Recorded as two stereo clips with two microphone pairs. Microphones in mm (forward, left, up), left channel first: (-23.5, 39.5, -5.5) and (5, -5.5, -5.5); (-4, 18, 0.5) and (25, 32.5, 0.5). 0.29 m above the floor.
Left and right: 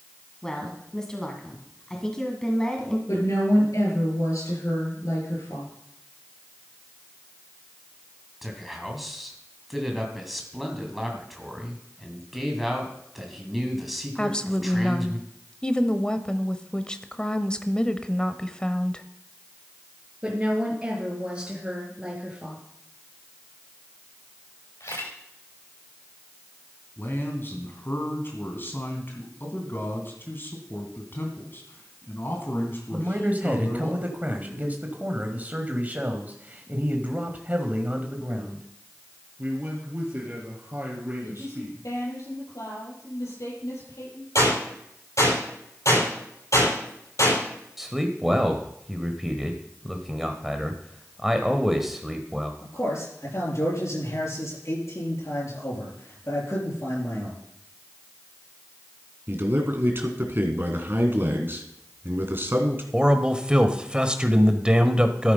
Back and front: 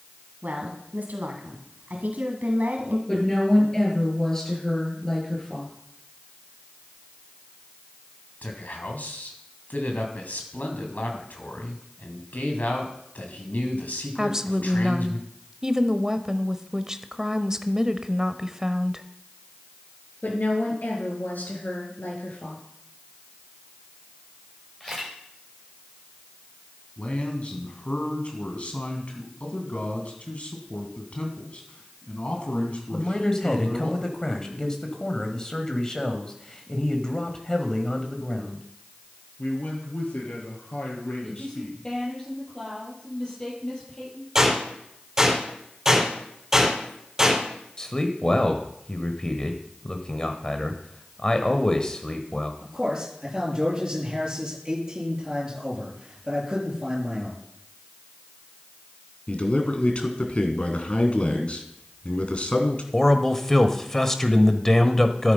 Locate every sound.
0.4 s a woman speaking: 50° left, 2 m
3.1 s a woman speaking: 135° left, 6.5 m
8.4 s a man speaking: 145° right, 2.5 m
14.2 s a woman speaking: 75° left, 0.9 m
20.2 s a woman speaking: 130° right, 5.5 m
24.8 s a camera shutter: 135° left, 8.5 m
27.0 s a man speaking: 165° left, 2.5 m
32.9 s a man speaking: 95° right, 1.6 m
39.4 s a man speaking: 115° right, 5 m
41.2 s a woman speaking: 140° left, 6.5 m
44.4 s a gunshot: 105° left, 9 m
47.8 s a man speaking: 140° right, 1.2 m
52.6 s a man speaking: 100° left, 6 m
59.3 s a man speaking: 100° right, 2 m
62.9 s a man speaking: 90° right, 1.1 m